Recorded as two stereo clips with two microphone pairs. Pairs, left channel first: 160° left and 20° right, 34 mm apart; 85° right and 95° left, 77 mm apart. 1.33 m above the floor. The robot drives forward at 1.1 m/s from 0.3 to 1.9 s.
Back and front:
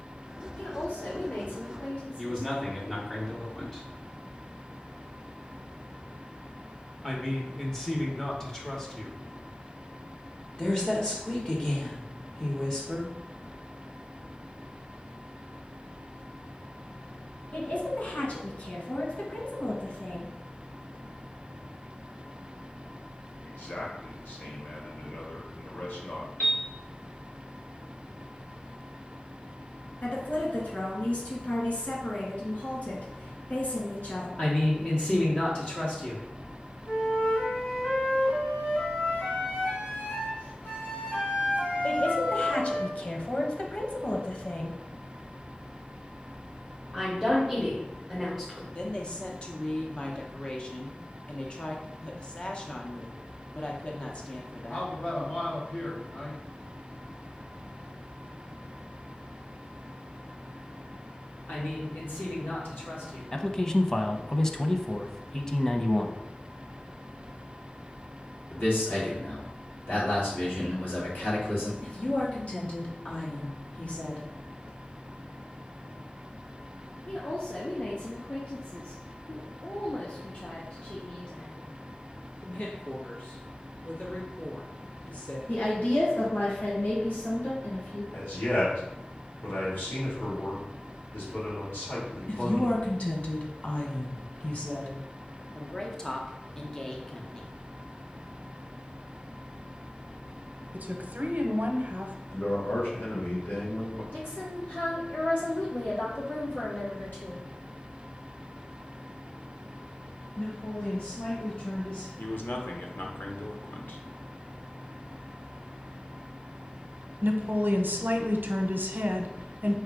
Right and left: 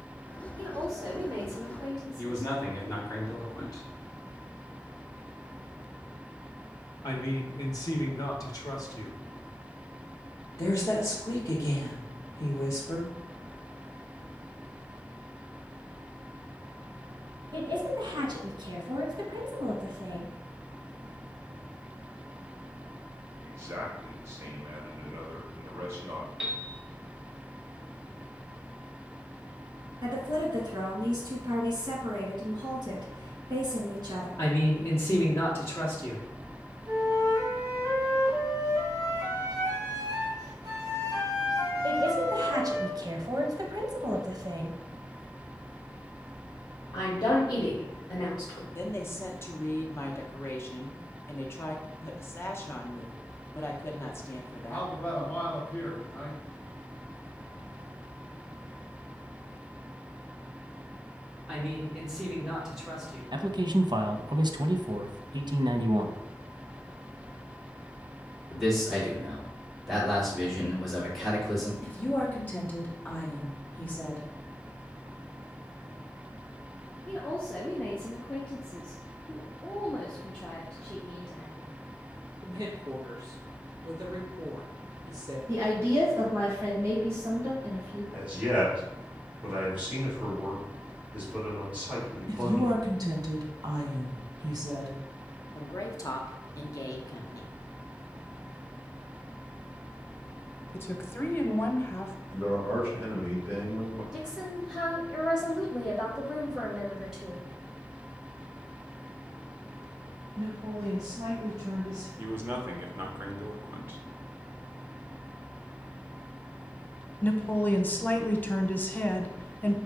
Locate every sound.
0.6 s a woman speaking: 130° left, 2.5 m; by 3.2 s 150° left, 3.5 m
2.2 s a man speaking: 130° right, 2 m
7.0 s a man speaking: 125° right, 1.1 m
10.6 s a woman speaking: 135° right, 1.5 m
17.5 s a woman speaking: 120° left, 1.3 m
23.4 s a man speaking: 150° left, 1.4 m
26.4 s a piano: straight behind, 1.1 m
30.0 s a woman speaking: 125° left, 1.8 m
34.4 s a man speaking: 145° right, 1.2 m
36.9 s a flute: 140° left, 2.5 m
41.8 s a woman speaking: 125° left, 0.9 m
46.9 s a woman speaking: 115° right, 1.0 m
48.8 s a woman speaking: 140° right, 0.8 m
54.7 s a man speaking: 155° right, 1.6 m
61.5 s a man speaking: 175° left, 1.7 m
63.3 s a man speaking: 95° left, 0.5 m
68.5 s a man speaking: 175° right, 2.5 m
71.8 s a woman speaking: 150° right, 1.3 m
77.1 s a woman speaking: 160° right, 0.7 m
82.4 s a woman speaking: 125° left, 2.5 m
85.5 s a woman speaking: 150° left, 1.5 m
88.1 s a man speaking: 165° left, 2 m
92.3 s a woman speaking: 125° left, 1.1 m
95.5 s a woman speaking: 130° right, 0.8 m
100.7 s a woman speaking: 35° right, 0.7 m
102.3 s a man speaking: 155° left, 1.9 m
104.1 s a woman speaking: 175° left, 2.5 m
110.4 s a woman speaking: 135° left, 1.0 m
112.2 s a man speaking: 155° left, 0.9 m
117.2 s a woman speaking: 20° right, 0.6 m